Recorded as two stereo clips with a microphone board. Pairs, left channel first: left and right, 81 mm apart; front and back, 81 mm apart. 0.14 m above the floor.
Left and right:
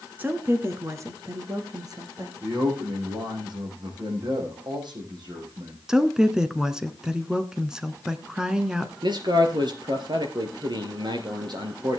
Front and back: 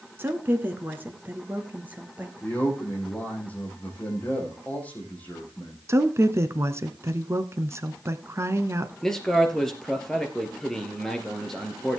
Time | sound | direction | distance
0.2 | a woman speaking | 140° right | 1.9 m
2.4 | a man speaking | 70° right | 5 m
5.9 | a woman speaking | 165° right | 1.4 m
9.0 | a man speaking | 85° right | 3 m